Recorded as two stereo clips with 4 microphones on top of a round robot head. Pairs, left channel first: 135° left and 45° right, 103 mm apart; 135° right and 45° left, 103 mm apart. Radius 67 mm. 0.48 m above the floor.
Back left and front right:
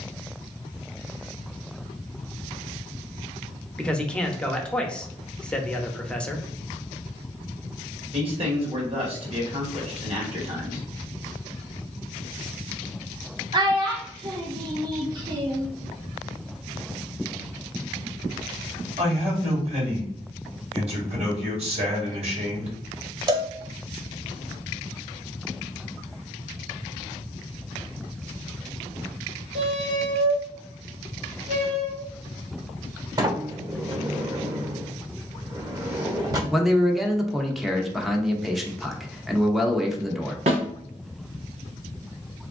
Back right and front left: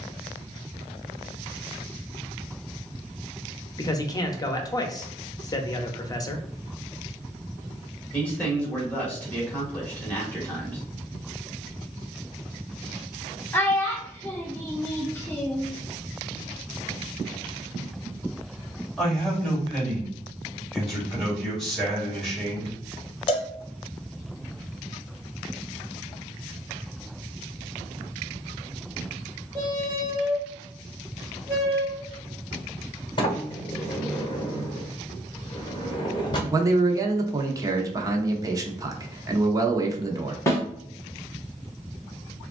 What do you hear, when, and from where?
3.8 s a man speaking: 150° right, 0.8 m
8.1 s a man speaking: 60° right, 2.0 m
13.5 s a child speaking: 70° right, 0.6 m
19.0 s a man speaking: 50° right, 2.5 m
23.3 s a cowbell: 95° right, 0.6 m
29.6 s a squeak: 40° right, 1.8 m
33.2 s a sliding door: 95° right, 1.1 m
36.5 s a man speaking: 40° left, 0.8 m
40.5 s a snare drum: 70° right, 1.3 m